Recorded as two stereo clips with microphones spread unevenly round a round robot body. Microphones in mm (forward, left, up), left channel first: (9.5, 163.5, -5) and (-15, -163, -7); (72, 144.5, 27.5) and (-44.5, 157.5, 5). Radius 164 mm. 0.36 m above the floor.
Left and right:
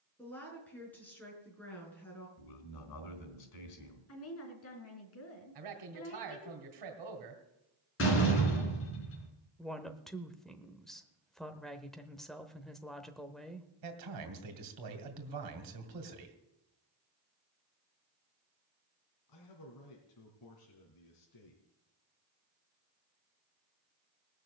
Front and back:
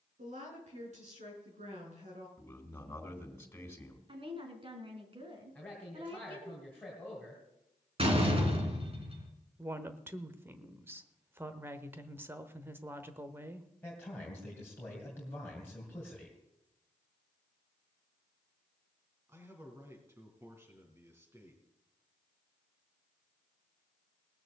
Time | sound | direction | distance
0.2 | a woman speaking | 170° left | 5.5 m
2.4 | a man speaking | 65° left | 4 m
4.1 | a woman speaking | 135° left | 3.5 m
5.5 | a man speaking | 95° right | 2.5 m
8.0 | a door slam | 140° left | 3.5 m
9.6 | a woman speaking | 175° left | 0.9 m
13.8 | a man speaking | 90° right | 2.5 m
19.3 | a man speaking | 110° left | 3 m